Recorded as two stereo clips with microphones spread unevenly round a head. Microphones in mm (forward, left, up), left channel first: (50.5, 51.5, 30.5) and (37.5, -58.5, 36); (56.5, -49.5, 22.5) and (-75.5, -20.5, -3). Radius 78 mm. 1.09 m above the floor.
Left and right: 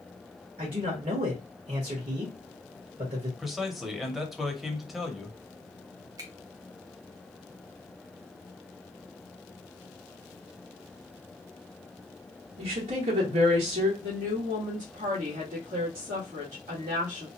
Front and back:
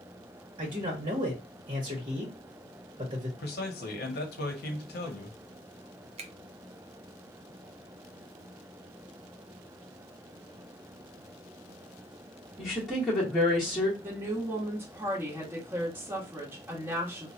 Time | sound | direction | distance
0.6 | a man speaking | 145° right | 1.3 m
3.4 | a man speaking | 10° right | 1.1 m
6.2 | a finger snap | 160° right | 0.7 m
12.6 | a woman speaking | 105° right | 1.5 m
14.0 | a woman speaking | 115° right | 1.4 m